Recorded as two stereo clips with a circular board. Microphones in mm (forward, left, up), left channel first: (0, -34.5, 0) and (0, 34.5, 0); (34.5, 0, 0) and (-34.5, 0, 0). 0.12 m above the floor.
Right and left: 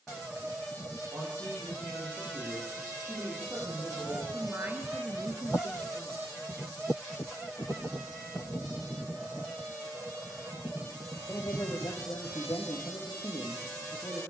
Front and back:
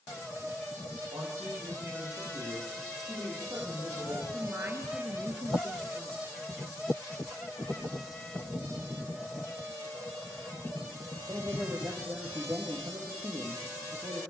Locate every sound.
1.1 s a man speaking: 145° left, 6 m
4.3 s a woman speaking: 135° left, 2 m
11.3 s a man speaking: 140° right, 4 m